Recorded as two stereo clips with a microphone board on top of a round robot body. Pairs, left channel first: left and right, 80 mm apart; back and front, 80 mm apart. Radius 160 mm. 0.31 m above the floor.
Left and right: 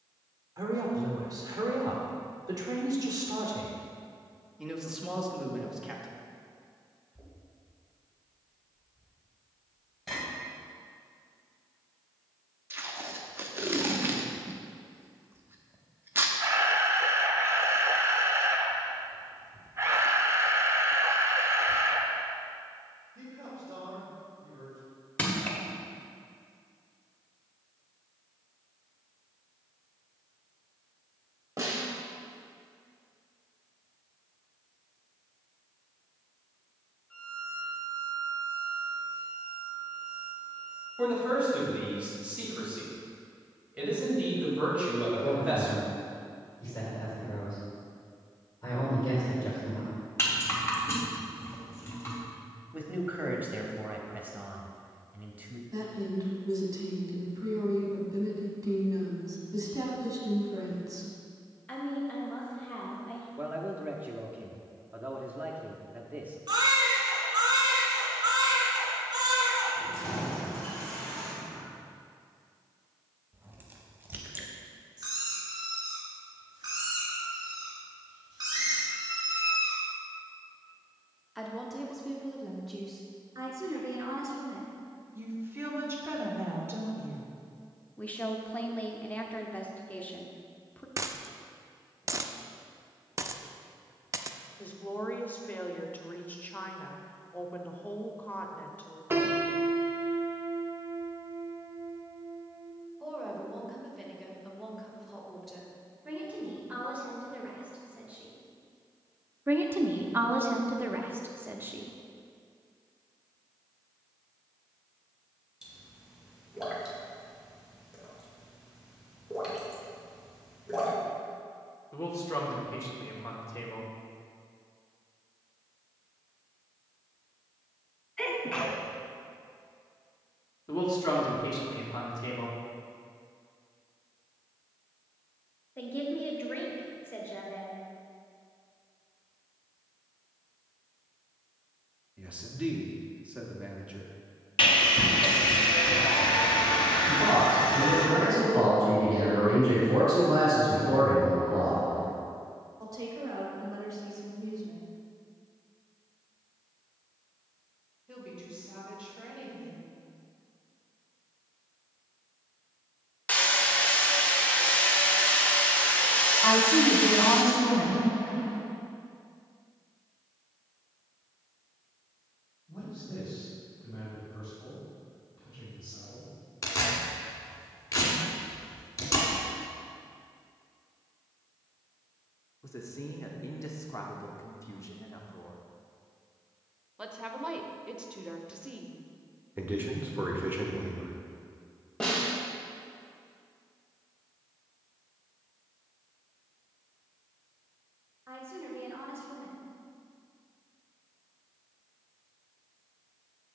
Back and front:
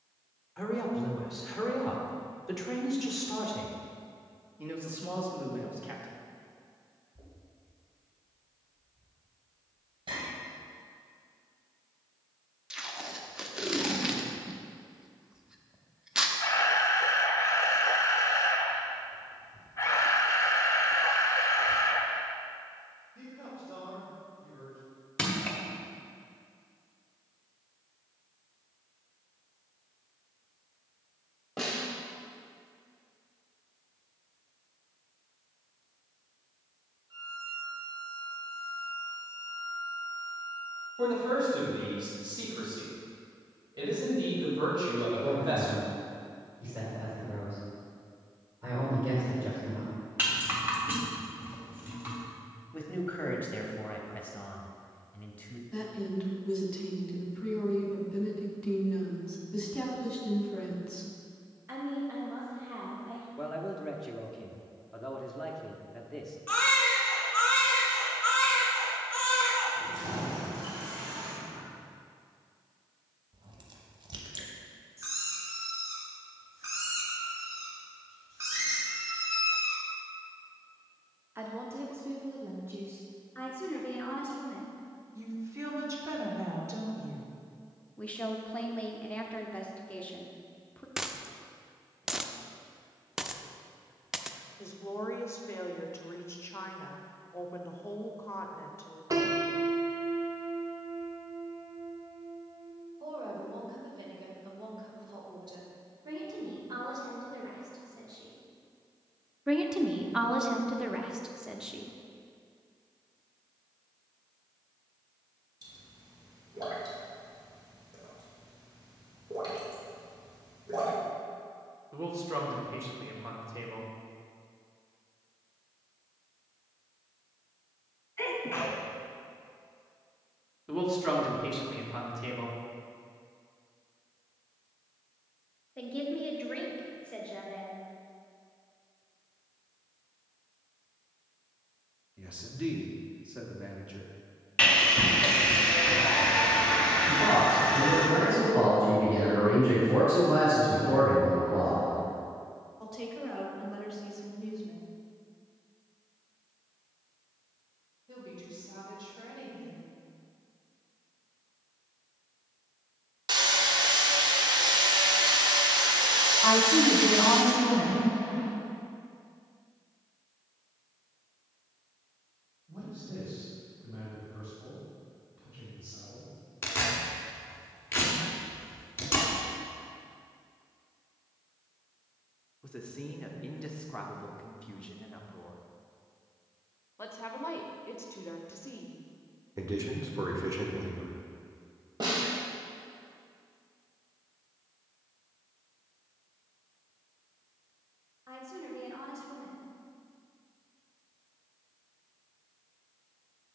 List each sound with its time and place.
0.6 s a woman speaking: 90° right, 1.3 m
4.6 s a man speaking: 15° right, 1.3 m
7.2 s knocking: straight ahead, 2.0 m
12.7 s tape being pulled: 75° right, 0.9 m
16.4 s a camera shutter: 135° right, 0.7 m
23.1 s a man speaking: 55° right, 2 m
25.2 s crushing: 120° left, 1.6 m
31.6 s a snare drum: 95° right, 1.8 m
37.1 s a violin: 20° left, 1.2 m
41.0 s a man speaking: 15° right, 2.5 m
45.2 s a man speaking: 45° left, 2.5 m
50.2 s a rattle: 55° left, 1.6 m
52.7 s a man speaking: 135° right, 1.3 m
55.7 s a woman speaking: 100° right, 2.0 m
61.7 s a woman speaking: 30° left, 1.2 m
63.4 s a man speaking: 95° right, 1.0 m
66.5 s a baby crying: 105° right, 1.7 m
69.8 s keys jangling: 35° left, 2.5 m
73.3 s a crack: 25° right, 0.7 m
75.0 s a squeak: 55° right, 2 m
81.3 s a woman speaking: straight ahead, 0.9 m
83.3 s a woman speaking: 115° right, 1.9 m
85.2 s a woman speaking: 40° right, 1.3 m
88.0 s a woman speaking: 130° left, 1.0 m
91.0 s a dropped coin: 80° right, 0.6 m
94.6 s a woman speaking: 145° left, 1.0 m
99.1 s a piano: 35° right, 0.9 m
103.0 s a woman speaking: straight ahead, 1.7 m
106.0 s a woman speaking: 20° right, 1.7 m
109.5 s a woman speaking: 75° right, 1.0 m
115.6 s a pop: 5° right, 2 m
121.9 s a man speaking: 45° left, 1.5 m
128.2 s a sneeze: 160° left, 1.4 m
130.7 s a man speaking: 85° left, 1.7 m
135.8 s a woman speaking: 120° left, 1.4 m
142.2 s a man speaking: 45° right, 1.3 m
144.6 s sawing: 105° left, 0.6 m
147.1 s a man speaking: 65° right, 2.5 m
152.8 s a woman speaking: 90° right, 1.9 m
158.1 s a woman speaking: 15° right, 2.5 m
163.3 s hammering: 20° left, 0.7 m
166.4 s a woman speaking: 135° left, 1.3 m
172.7 s a man speaking: 45° left, 2 m
176.6 s tearing paper: 125° left, 1.8 m
182.6 s a man speaking: 110° left, 1.0 m
187.0 s a woman speaking: 160° right, 0.9 m
189.6 s a man speaking: 35° right, 1.3 m
192.0 s a snare drum: 10° left, 2 m
198.3 s a woman speaking: 40° right, 1.7 m